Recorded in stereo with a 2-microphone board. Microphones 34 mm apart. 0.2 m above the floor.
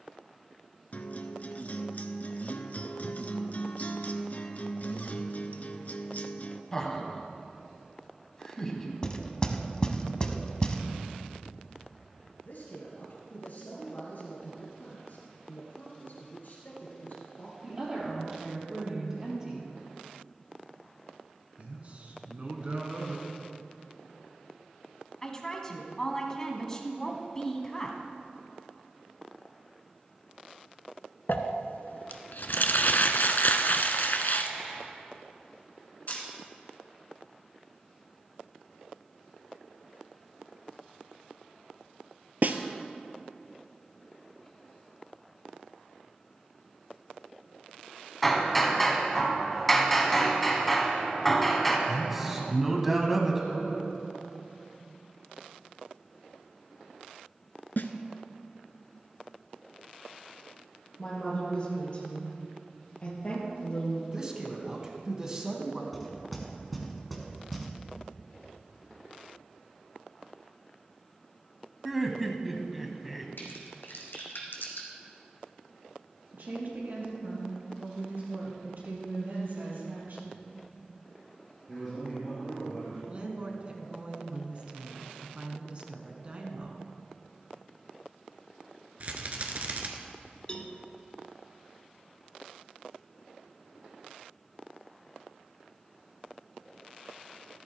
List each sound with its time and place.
0.9 s a guitar: 50° left (ahead or behind), 0.6 m
6.7 s laughter: 20° left (ahead or behind), 1.3 m
9.0 s knocking: 30° left (ahead or behind), 0.8 m
12.4 s a man speaking: 60° left (ahead or behind), 3 m
17.6 s a woman speaking: 25° right (ahead or behind), 3.5 m
21.6 s a man speaking: 45° right (ahead or behind), 2 m
25.2 s a woman speaking: 20° left (ahead or behind), 1.4 m
31.3 s crumpling: 70° left (ahead or behind), 0.7 m
36.1 s a camera shutter: 55° left (ahead or behind), 2 m
42.4 s a snare drum: 65° right (ahead or behind), 0.7 m
48.2 s hammering: 5° left (ahead or behind), 1.4 m
51.9 s a man speaking: 10° right (ahead or behind), 1.2 m
57.8 s a snare drum: 65° left (ahead or behind), 0.8 m
61.0 s a woman speaking: 35° left (ahead or behind), 4 m
64.1 s a man speaking: 20° right (ahead or behind), 1.9 m
65.9 s knocking: centre (ahead or behind), 1.8 m
71.8 s laughter: 5° right (ahead or behind), 1.1 m
73.4 s a crack: 85° left, 2 m
76.3 s a woman speaking: 65° right (ahead or behind), 4.5 m
81.7 s a man speaking: centre (ahead or behind), 4 m
83.1 s a woman speaking: 35° right (ahead or behind), 1.8 m
89.0 s a rattle: 45° right (ahead or behind), 1.2 m
90.5 s a cowbell: 30° left (ahead or behind), 1.0 m